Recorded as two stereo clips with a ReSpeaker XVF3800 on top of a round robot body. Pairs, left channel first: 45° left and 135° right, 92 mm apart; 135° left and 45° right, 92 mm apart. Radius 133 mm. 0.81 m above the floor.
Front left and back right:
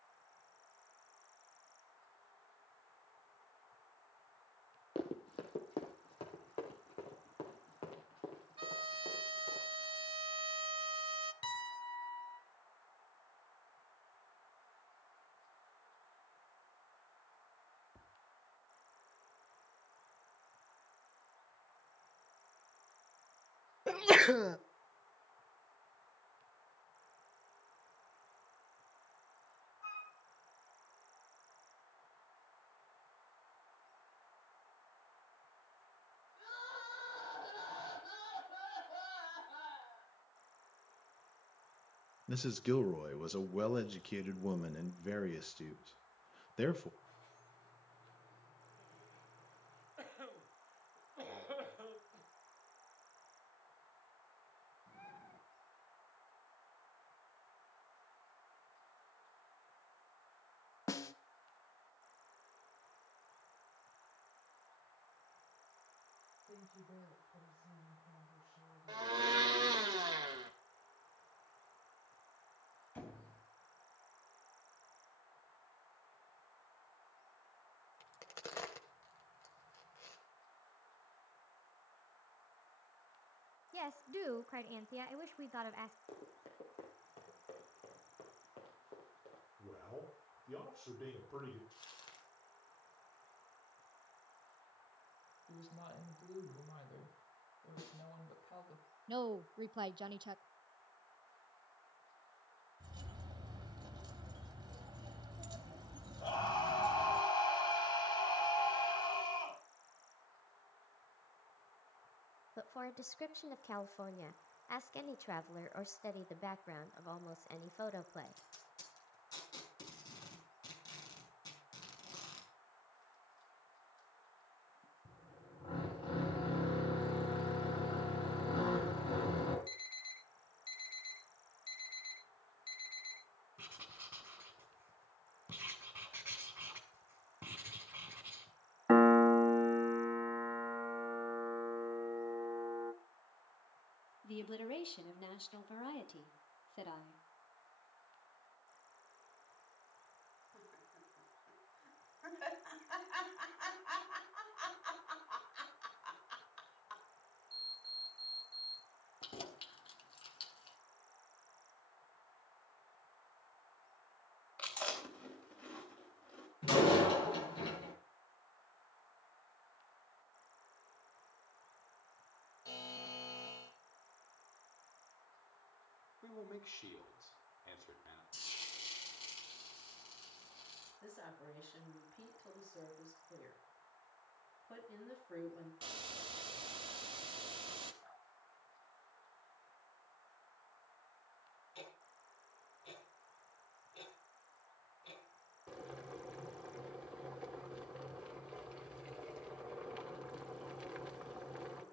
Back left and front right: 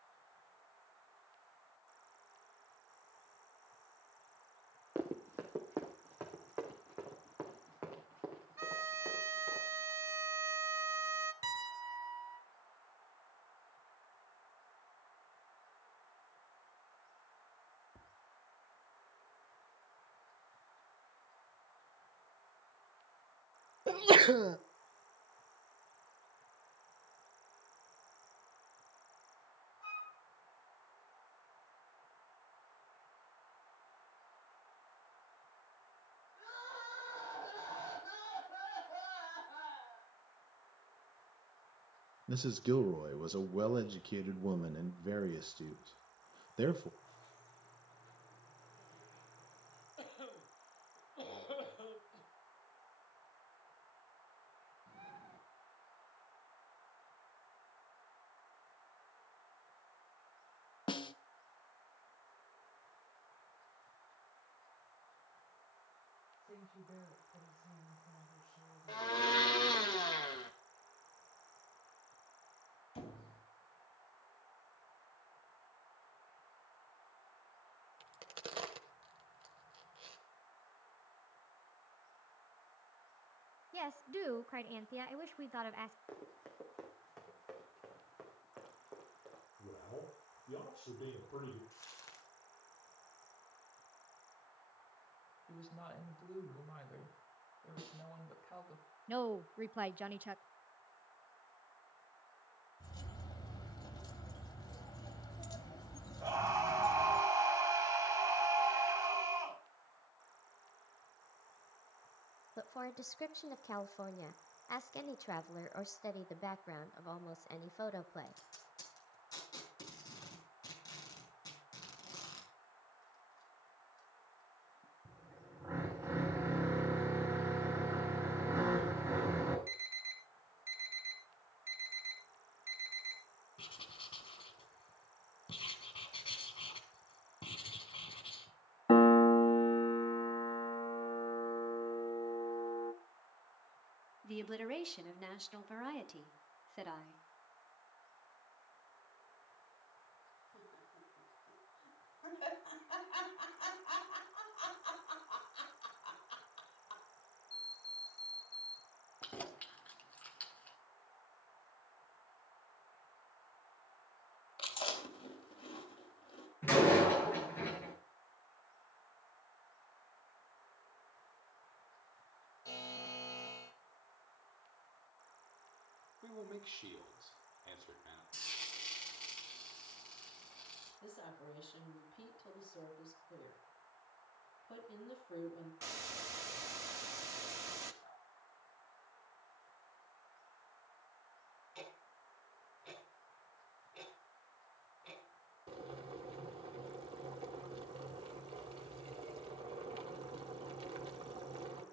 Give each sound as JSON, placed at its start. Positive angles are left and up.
{"t": 5.0, "sound": "running footsteps", "azimuth_deg": 20, "distance_m": 1.0}
{"t": 8.6, "sound": "a violin", "azimuth_deg": -105, "distance_m": 0.5}
{"t": 11.4, "sound": "a piano", "azimuth_deg": 10, "distance_m": 2.5}
{"t": 17.9, "sound": "tapping", "azimuth_deg": 125, "distance_m": 1.3}
{"t": 23.9, "sound": "a sneeze", "azimuth_deg": -55, "distance_m": 0.7}
{"t": 29.8, "sound": "a flute", "azimuth_deg": 105, "distance_m": 7.5}
{"t": 36.4, "sound": "crying", "azimuth_deg": 80, "distance_m": 9.0}
{"t": 42.3, "sound": "a man speaking", "azimuth_deg": -40, "distance_m": 0.9}
{"t": 47.0, "sound": "a squeak", "azimuth_deg": 85, "distance_m": 9.0}
{"t": 50.0, "sound": "a cough", "azimuth_deg": 155, "distance_m": 2.0}
{"t": 54.9, "sound": "a bird", "azimuth_deg": -20, "distance_m": 2.5}
{"t": 60.9, "sound": "a snare drum", "azimuth_deg": 100, "distance_m": 0.5}
{"t": 66.4, "sound": "a woman speaking", "azimuth_deg": 60, "distance_m": 5.5}
{"t": 68.9, "sound": "a blender", "azimuth_deg": 180, "distance_m": 0.7}
{"t": 73.0, "sound": "a squeak", "azimuth_deg": 120, "distance_m": 3.0}
{"t": 78.0, "sound": "a crack", "azimuth_deg": -15, "distance_m": 1.3}
{"t": 83.7, "sound": "a woman speaking", "azimuth_deg": -90, "distance_m": 0.8}
{"t": 86.1, "sound": "running footsteps", "azimuth_deg": 60, "distance_m": 3.0}
{"t": 89.6, "sound": "a man speaking", "azimuth_deg": 125, "distance_m": 4.0}
{"t": 91.7, "sound": "crumpling", "azimuth_deg": 85, "distance_m": 3.5}
{"t": 95.5, "sound": "a woman speaking", "azimuth_deg": 60, "distance_m": 4.5}
{"t": 97.8, "sound": "a snare drum", "azimuth_deg": -5, "distance_m": 2.5}
{"t": 99.1, "sound": "a woman speaking", "azimuth_deg": -115, "distance_m": 0.5}
{"t": 102.8, "sound": "keys jangling", "azimuth_deg": 180, "distance_m": 1.4}
{"t": 106.2, "sound": "a scream", "azimuth_deg": 10, "distance_m": 5.0}
{"t": 112.6, "sound": "a woman speaking", "azimuth_deg": 95, "distance_m": 0.9}
{"t": 118.3, "sound": "tape being pulled", "azimuth_deg": 90, "distance_m": 5.0}
{"t": 125.0, "sound": "a drill", "azimuth_deg": 15, "distance_m": 6.5}
{"t": 129.7, "sound": "an alarm", "azimuth_deg": 20, "distance_m": 7.5}
{"t": 133.6, "sound": "writing", "azimuth_deg": 155, "distance_m": 2.5}
{"t": 138.9, "sound": "a piano", "azimuth_deg": 155, "distance_m": 1.1}
{"t": 144.2, "sound": "a woman speaking", "azimuth_deg": 40, "distance_m": 1.9}
{"t": 150.5, "sound": "laughter", "azimuth_deg": 125, "distance_m": 9.5}
{"t": 157.5, "sound": "an alarm clock", "azimuth_deg": 130, "distance_m": 8.0}
{"t": 159.2, "sound": "keys jangling", "azimuth_deg": 60, "distance_m": 1.7}
{"t": 164.6, "sound": "chewing", "azimuth_deg": 120, "distance_m": 3.5}
{"t": 166.6, "sound": "a door slam", "azimuth_deg": 70, "distance_m": 9.5}
{"t": 172.7, "sound": "a buzzer", "azimuth_deg": 90, "distance_m": 1.4}
{"t": 176.2, "sound": "a man speaking", "azimuth_deg": -10, "distance_m": 3.5}
{"t": 178.3, "sound": "frying", "azimuth_deg": 60, "distance_m": 9.5}
{"t": 181.0, "sound": "a woman speaking", "azimuth_deg": 115, "distance_m": 6.5}
{"t": 185.8, "sound": "a hiss", "azimuth_deg": -100, "distance_m": 0.9}
{"t": 188.0, "sound": "dripping", "azimuth_deg": 140, "distance_m": 5.5}
{"t": 191.8, "sound": "ticking", "azimuth_deg": 40, "distance_m": 6.5}
{"t": 195.7, "sound": "boiling", "azimuth_deg": -55, "distance_m": 2.0}